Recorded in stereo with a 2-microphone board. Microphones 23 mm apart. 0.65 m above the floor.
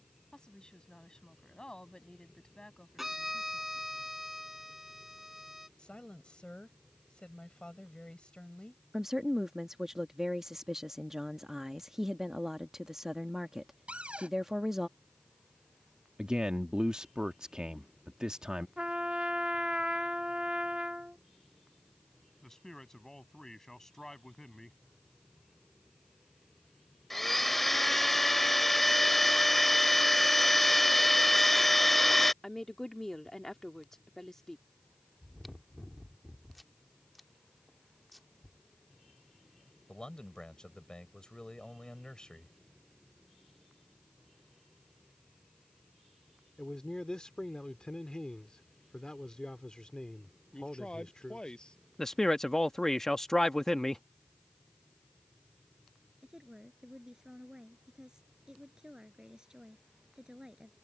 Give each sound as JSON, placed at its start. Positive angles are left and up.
{"t": 0.3, "sound": "a woman speaking", "side_deg": 40}
{"t": 3.0, "sound": "a violin", "side_deg": -15}
{"t": 5.8, "sound": "a woman speaking", "side_deg": 50}
{"t": 8.9, "sound": "a woman speaking", "side_deg": -25}
{"t": 13.9, "sound": "a cupboard door", "side_deg": -65}
{"t": 16.2, "sound": "a man speaking", "side_deg": -45}
{"t": 18.8, "sound": "a trumpet", "side_deg": -70}
{"t": 22.4, "sound": "a man speaking", "side_deg": 25}
{"t": 27.1, "sound": "a blender", "side_deg": 5}
{"t": 32.4, "sound": "a woman speaking", "side_deg": 15}
{"t": 35.2, "sound": "chewing", "side_deg": 5}
{"t": 39.9, "sound": "a man speaking", "side_deg": 35}
{"t": 46.6, "sound": "a man speaking", "side_deg": 40}
{"t": 50.5, "sound": "a man speaking", "side_deg": 40}
{"t": 52.0, "sound": "a man speaking", "side_deg": 15}
{"t": 56.2, "sound": "a woman speaking", "side_deg": -30}